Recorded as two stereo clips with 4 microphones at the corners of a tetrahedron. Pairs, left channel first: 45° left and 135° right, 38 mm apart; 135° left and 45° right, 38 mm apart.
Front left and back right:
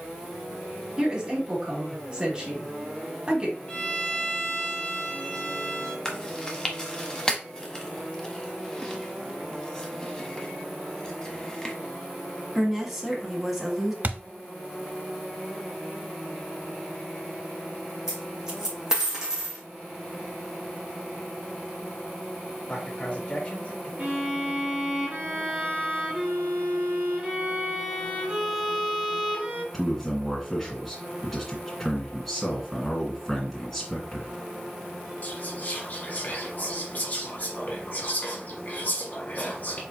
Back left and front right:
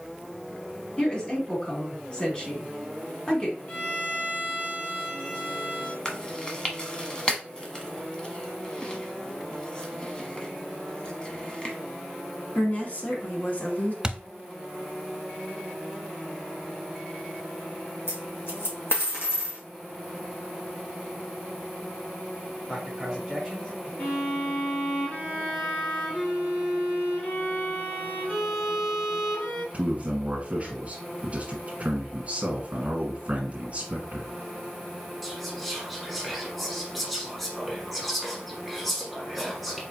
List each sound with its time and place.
1.0 s a woman speaking: straight behind, 1.6 m
3.7 s a violin: 95° left, 1.3 m
6.0 s chewing: 95° left, 1.0 m
12.6 s a woman speaking: 140° left, 1.3 m
14.0 s a thud: 110° right, 0.8 m
18.1 s a dropped coin: 150° left, 2.5 m
22.7 s a man speaking: 60° left, 1.5 m
24.0 s a violin: 160° left, 3.5 m
29.7 s a man speaking: 25° right, 1.6 m
35.2 s whispering: 45° left, 1.4 m